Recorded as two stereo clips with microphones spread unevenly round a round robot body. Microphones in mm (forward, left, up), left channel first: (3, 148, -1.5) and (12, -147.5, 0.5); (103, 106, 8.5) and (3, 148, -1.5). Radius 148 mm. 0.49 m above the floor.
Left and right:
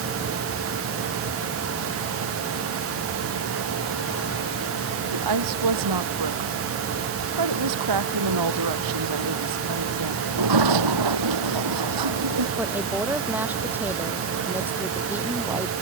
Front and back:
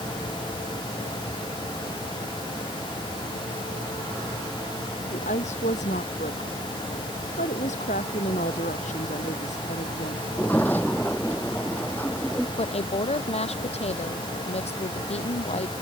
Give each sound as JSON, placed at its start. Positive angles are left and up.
{"t": 5.1, "sound": "a woman speaking", "azimuth_deg": -70}
{"t": 10.3, "sound": "a sliding door", "azimuth_deg": -105}
{"t": 12.6, "sound": "a woman speaking", "azimuth_deg": -5}